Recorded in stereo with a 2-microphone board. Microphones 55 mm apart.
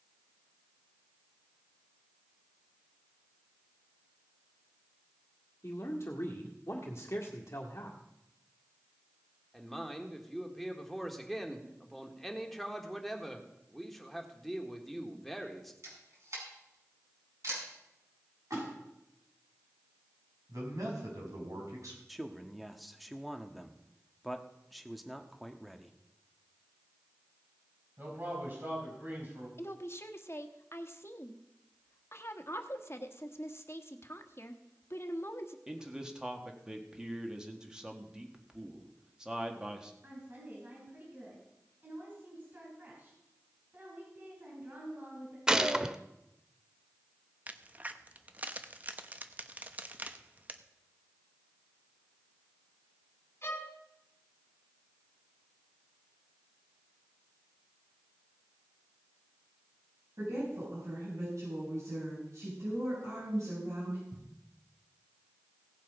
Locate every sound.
5.6 s a man speaking: 60° left (ahead or behind), 1.6 m
9.5 s a man speaking: 5° left (ahead or behind), 1.5 m
15.8 s a camera shutter: 60° right (ahead or behind), 4.5 m
18.5 s a splash: 80° right, 7.5 m
20.5 s a man speaking: 85° right, 5 m
22.1 s a man speaking: centre (ahead or behind), 1.1 m
28.0 s a man speaking: 40° right (ahead or behind), 5 m
29.6 s a woman speaking: 50° left (ahead or behind), 1.1 m
35.7 s a man speaking: 15° right (ahead or behind), 1.5 m
40.0 s a woman speaking: 35° right (ahead or behind), 5 m
45.5 s a gunshot: 10° right (ahead or behind), 0.7 m
47.5 s a crack: 30° right (ahead or behind), 0.7 m
53.4 s a violin: 50° left (ahead or behind), 2.5 m
60.2 s a woman speaking: 85° right, 5.5 m
64.1 s a thud: 75° right (ahead or behind), 7 m